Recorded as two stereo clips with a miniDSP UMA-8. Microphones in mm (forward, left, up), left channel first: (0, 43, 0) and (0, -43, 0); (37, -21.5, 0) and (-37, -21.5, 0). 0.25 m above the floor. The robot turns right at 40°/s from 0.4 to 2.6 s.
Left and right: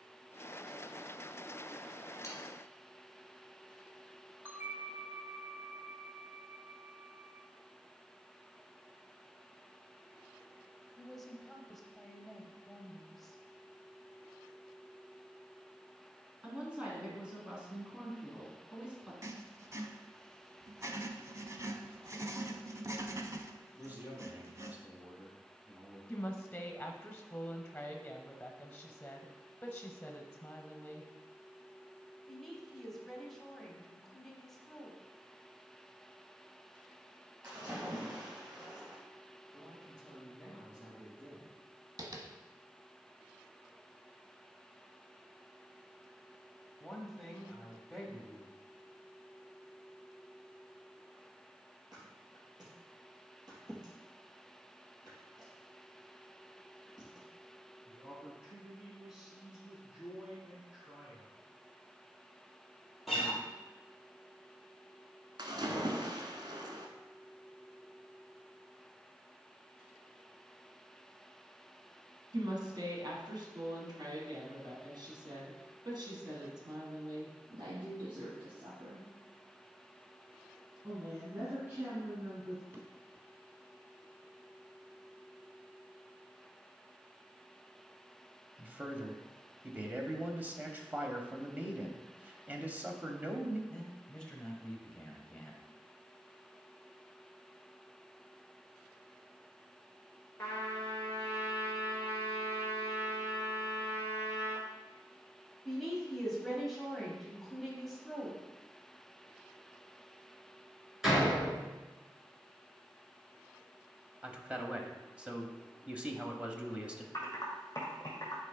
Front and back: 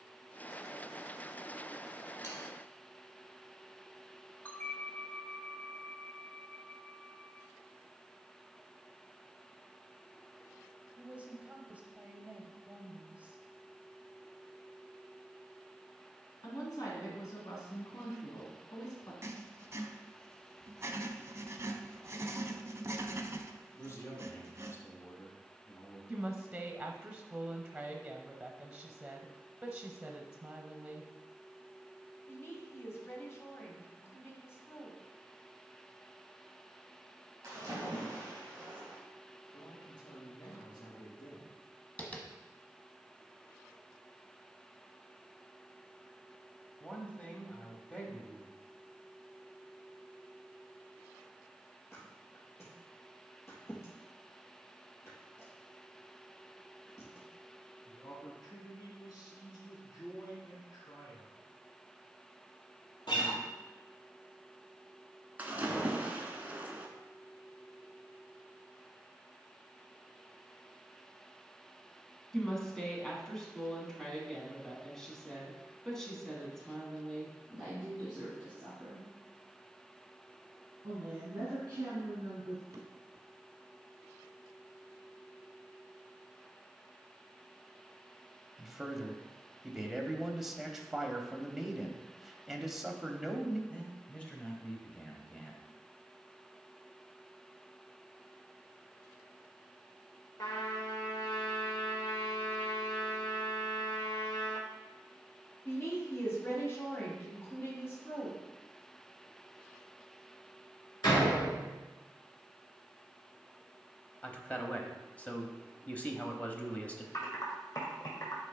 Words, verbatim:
He was encompassed by a leg of brambles. On one side of it was a rustling cornfield, always plucking. Where's the other hand? That's the order. You must stay after school and try again, Rebecca, she said, but she said it smilingly. Beneath he is reddish orange, including his throat. Well, I can tell you now as I did then. One thing I beg of you. The opportunity was seized with joy and triumph. You must stay after school and try again, Rebecca, she said, but she said it smilingly. And I did deserve to suffer. Oh man, another camera, no good. And further, he bade everyone to snatch fire from the maiden, and to suffer no... Then Mister Napoli began again. Beneath he is reddish orange, including his throat. I took that away, so you see how it was Julius did.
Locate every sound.
2.2 s sawing: 35° left, 2 m; by 2.4 s 45° left, 2 m
4.5 s a bell: 50° right, 0.7 m
11.0 s a woman speaking: 170° left, 0.9 m
16.4 s a woman speaking: 15° right, 3 m
19.2 s writing: 135° right, 0.7 m
23.8 s a man speaking: 30° right, 2.0 m
26.1 s a woman speaking: 135° left, 0.9 m
32.3 s a woman speaking: 5° left, 1.6 m
37.4 s a splash: 135° right, 3.5 m
39.5 s a man speaking: 15° right, 4 m
42.0 s tapping: 65° right, 1.2 m
46.8 s a man speaking: 10° right, 1.4 m
51.9 s a thud: 55° right, 3.5 m
57.9 s a man speaking: 10° right, 3 m
63.1 s a guitar: straight ahead, 3 m
65.4 s a splash: 110° right, 1.2 m
72.3 s a woman speaking: 80° right, 2 m
77.5 s a woman speaking: 100° right, 2.5 m
80.8 s a woman speaking: 145° right, 3 m
82.7 s a drawer: 145° right, 1.2 m
88.6 s a man speaking: 100° right, 1.0 m
93.7 s a man speaking: 30° left, 1.5 m
100.4 s a trumpet: 25° left, 2.5 m
105.7 s a woman speaking: straight ahead, 1.3 m
111.0 s a door slam: 5° right, 2.5 m
114.2 s a man speaking: 40° right, 1.0 m
117.1 s typing on a keyboard: 35° left, 2.0 m